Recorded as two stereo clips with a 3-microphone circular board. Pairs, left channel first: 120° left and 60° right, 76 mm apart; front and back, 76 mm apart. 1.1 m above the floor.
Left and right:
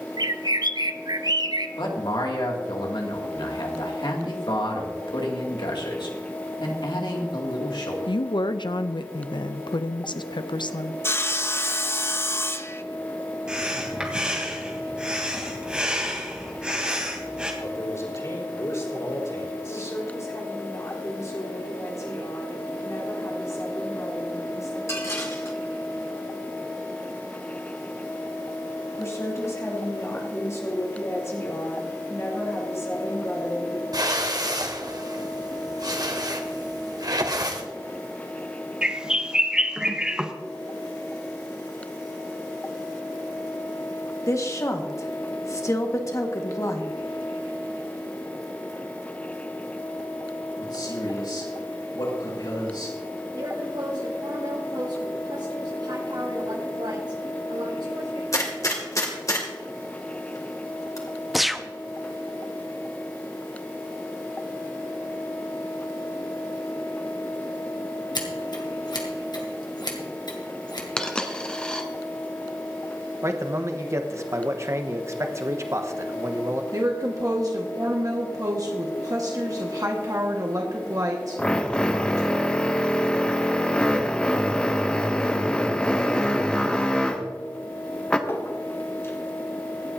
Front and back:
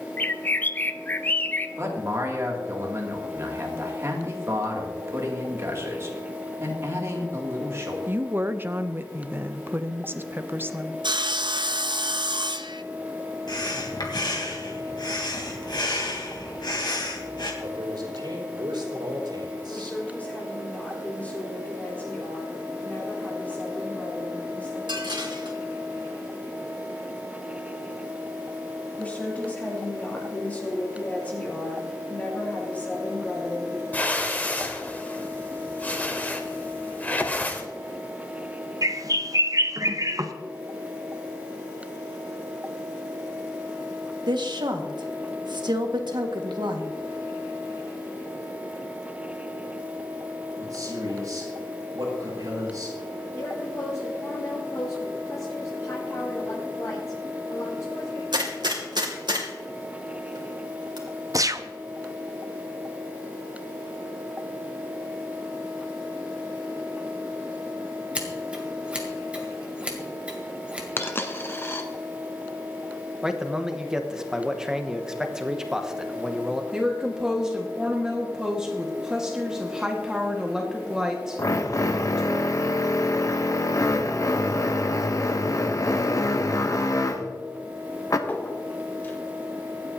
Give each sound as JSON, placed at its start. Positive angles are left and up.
{"t": 0.2, "sound": "a bird", "azimuth_deg": -65, "distance_m": 0.6}
{"t": 1.8, "sound": "a man speaking", "azimuth_deg": 130, "distance_m": 2.5}
{"t": 8.1, "sound": "a woman speaking", "azimuth_deg": 120, "distance_m": 0.5}
{"t": 11.0, "sound": "sawing", "azimuth_deg": 175, "distance_m": 0.6}
{"t": 13.5, "sound": "breathing", "azimuth_deg": 20, "distance_m": 2.5}
{"t": 17.6, "sound": "a man speaking", "azimuth_deg": 165, "distance_m": 4.0}
{"t": 19.7, "sound": "a woman speaking", "azimuth_deg": 70, "distance_m": 3.5}
{"t": 24.9, "sound": "dishes clattering", "azimuth_deg": 175, "distance_m": 2.0}
{"t": 29.0, "sound": "a woman speaking", "azimuth_deg": 70, "distance_m": 2.5}
{"t": 33.9, "sound": "a whoosh", "azimuth_deg": -65, "distance_m": 1.2}
{"t": 38.8, "sound": "a bird", "azimuth_deg": -140, "distance_m": 0.8}
{"t": 44.3, "sound": "a woman speaking", "azimuth_deg": 165, "distance_m": 1.6}
{"t": 50.6, "sound": "a man speaking", "azimuth_deg": 140, "distance_m": 6.5}
{"t": 53.3, "sound": "a woman speaking", "azimuth_deg": -40, "distance_m": 6.5}
{"t": 58.3, "sound": "a gunshot", "azimuth_deg": 165, "distance_m": 2.5}
{"t": 61.3, "sound": "a gunshot", "azimuth_deg": -150, "distance_m": 0.6}
{"t": 68.2, "sound": "scissors", "azimuth_deg": 105, "distance_m": 2.0}
{"t": 71.0, "sound": "a dropped coin", "azimuth_deg": 45, "distance_m": 1.3}
{"t": 73.2, "sound": "a man speaking", "azimuth_deg": -100, "distance_m": 1.0}
{"t": 76.7, "sound": "a woman speaking", "azimuth_deg": -100, "distance_m": 1.6}
{"t": 81.4, "sound": "a drill", "azimuth_deg": 45, "distance_m": 1.0}
{"t": 88.3, "sound": "a clink", "azimuth_deg": 65, "distance_m": 1.5}